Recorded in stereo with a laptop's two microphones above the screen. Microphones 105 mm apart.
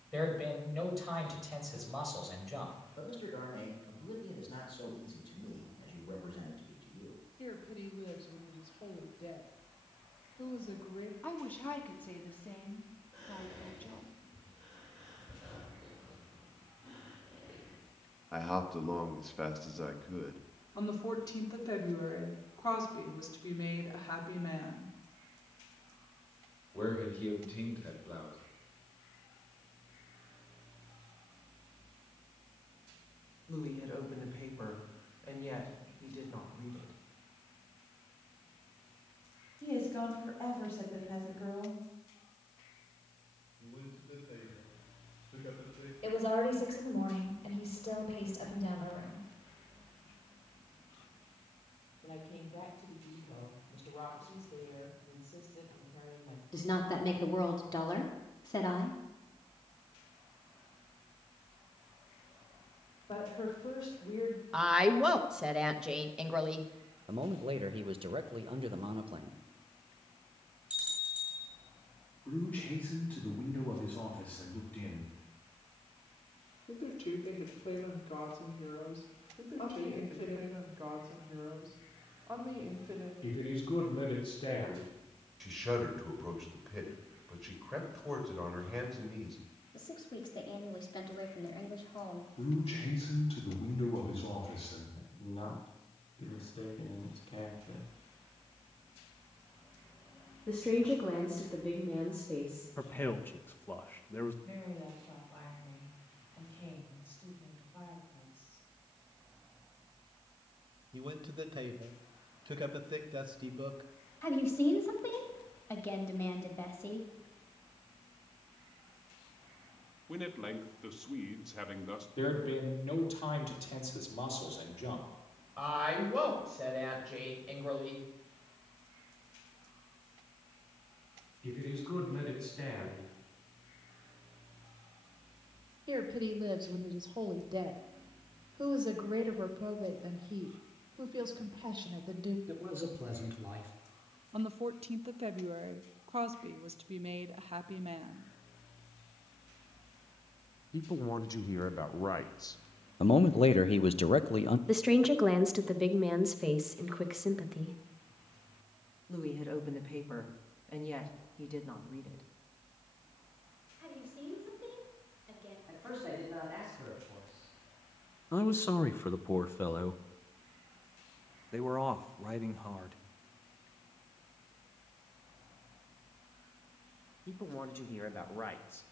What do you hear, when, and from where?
0.1 s a man speaking: centre (ahead or behind), 5 m
3.0 s a man speaking: 50° left (ahead or behind), 4 m
7.4 s a woman speaking: 60° left (ahead or behind), 3 m
11.2 s a woman speaking: 15° left (ahead or behind), 2.5 m
13.1 s whispering: 5° left (ahead or behind), 5.5 m
18.3 s a man speaking: centre (ahead or behind), 1.2 m
20.8 s a woman speaking: 35° left (ahead or behind), 3 m
26.7 s a man speaking: 15° left (ahead or behind), 4.5 m
33.5 s a woman speaking: 20° left (ahead or behind), 4 m
39.6 s a woman speaking: 20° left (ahead or behind), 6.5 m
43.6 s a man speaking: 50° left (ahead or behind), 4.5 m
46.0 s a woman speaking: 80° left, 4.5 m
52.0 s a woman speaking: 80° left, 3 m
56.5 s a woman speaking: 35° left (ahead or behind), 1.6 m
63.1 s a woman speaking: 60° left (ahead or behind), 2 m
64.5 s a woman speaking: 5° right (ahead or behind), 0.8 m
67.1 s a man speaking: 55° right (ahead or behind), 1.0 m
70.7 s a bell: 10° right (ahead or behind), 6 m
72.2 s a man speaking: 15° left (ahead or behind), 2.5 m
76.7 s a woman speaking: 75° left (ahead or behind), 3 m
79.4 s a woman speaking: 15° right (ahead or behind), 2 m
83.2 s a man speaking: 55° left (ahead or behind), 3.5 m
85.4 s a man speaking: centre (ahead or behind), 5 m
89.7 s a woman speaking: 45° left (ahead or behind), 3 m
92.4 s a man speaking: 65° left (ahead or behind), 2.5 m
95.0 s a man speaking: 70° left (ahead or behind), 3.5 m
100.5 s a woman speaking: 10° left (ahead or behind), 2.5 m
102.8 s a man speaking: 20° left (ahead or behind), 1.2 m
104.4 s a woman speaking: 20° left (ahead or behind), 6 m
110.9 s a man speaking: 45° right (ahead or behind), 1.2 m
114.2 s a woman speaking: 25° left (ahead or behind), 1.5 m
120.1 s a man speaking: 5° right (ahead or behind), 1.4 m
122.2 s a man speaking: 70° left (ahead or behind), 2.5 m
125.6 s a woman speaking: centre (ahead or behind), 5.5 m
131.4 s a man speaking: 5° left (ahead or behind), 6.5 m
135.9 s a woman speaking: 40° right (ahead or behind), 1.1 m
142.5 s a man speaking: 20° right (ahead or behind), 3 m
144.3 s a woman speaking: 70° right (ahead or behind), 0.7 m
150.7 s a man speaking: 35° left (ahead or behind), 0.5 m
153.0 s a man speaking: 65° left (ahead or behind), 0.5 m
154.7 s a woman speaking: centre (ahead or behind), 0.7 m
159.1 s a woman speaking: 10° left (ahead or behind), 1.7 m
163.8 s a woman speaking: 15° right (ahead or behind), 4.5 m
165.7 s a man speaking: 15° right (ahead or behind), 3.5 m
168.3 s a man speaking: 20° left (ahead or behind), 0.5 m
171.5 s a man speaking: centre (ahead or behind), 0.7 m
177.3 s a man speaking: 20° left (ahead or behind), 1.3 m